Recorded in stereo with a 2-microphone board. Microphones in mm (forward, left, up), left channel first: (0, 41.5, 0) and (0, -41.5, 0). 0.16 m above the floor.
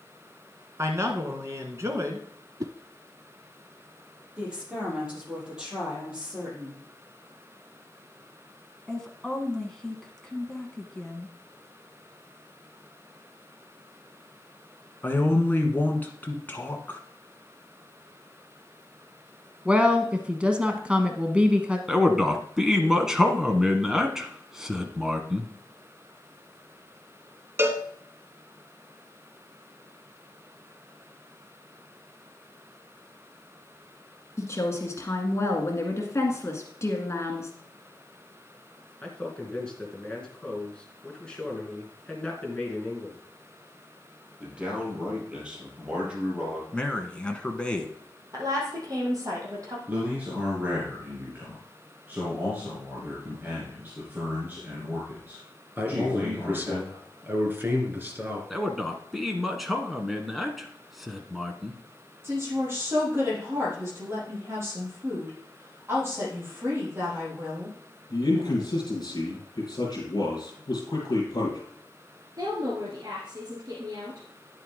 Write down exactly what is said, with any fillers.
I not only enjoyed... The experiment is worth a try, I'm certain. If only he could come back again. I only want to talk. Well, if he does not come, it will be because... There would not be much harm in that, said Martin. He chose his time well when they were defenseless, dear lambs. I felt convinced that the man's clothes, which were shorn of me, had not been made in England. The downrightness of Marjorie Rollick, Mary and her babe. At last we came in sight of a tough... Lilies are rare in Utah. So also are their companions, the ferns and orchids. I only percent. I would fain bestow. There would not be much harm in that, said Martin. Since you are so good at heart as to let me have some food, I'll set you free, that I will. The inconsistency, if such it was, was quickly purged. They'll know where the axe is and get me out.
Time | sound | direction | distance
0.8 | a man speaking | 35° right (ahead or behind) | 1.5 m
2.6 | a whoosh | 45° right (ahead or behind) | 0.5 m
4.4 | a woman speaking | 10° right (ahead or behind) | 6 m
8.9 | a woman speaking | 10° left (ahead or behind) | 1.4 m
15.0 | a man speaking | 25° left (ahead or behind) | 1.3 m
19.6 | a woman speaking | 15° right (ahead or behind) | 1.1 m
21.9 | a man speaking | 5° right (ahead or behind) | 1.1 m
27.6 | a cowbell | 30° right (ahead or behind) | 0.8 m
34.4 | a woman speaking | 35° left (ahead or behind) | 1.7 m
39.0 | a man speaking | 10° left (ahead or behind) | 2.5 m
44.4 | a man speaking | 10° right (ahead or behind) | 4.5 m
46.7 | a man speaking | 15° left (ahead or behind) | 1.2 m
48.3 | a woman speaking | 45° right (ahead or behind) | 5 m
49.9 | a man speaking | 20° right (ahead or behind) | 3 m
55.8 | a man speaking | 25° right (ahead or behind) | 2.5 m
58.5 | a man speaking | centre (ahead or behind) | 1.3 m
62.2 | a woman speaking | 30° right (ahead or behind) | 5.5 m
68.1 | a man speaking | 55° left (ahead or behind) | 4 m
72.4 | a woman speaking | 50° right (ahead or behind) | 2.5 m